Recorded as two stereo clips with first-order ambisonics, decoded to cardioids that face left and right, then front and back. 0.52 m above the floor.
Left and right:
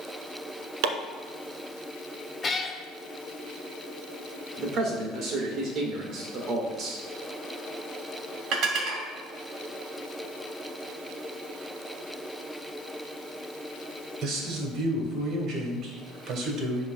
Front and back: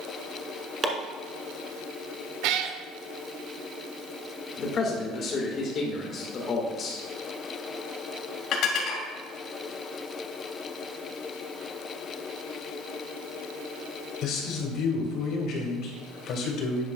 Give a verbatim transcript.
The President asserted his ignorance of all this. This is the view of William James, Professor Dewey,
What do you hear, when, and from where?
0.8 s chopping: 105° right, 1.4 m
2.4 s a cat meowing: 165° left, 0.7 m
4.6 s a man speaking: 50° right, 1.9 m
8.5 s dishes clattering: 40° right, 2.0 m
14.2 s a man speaking: 40° right, 2.5 m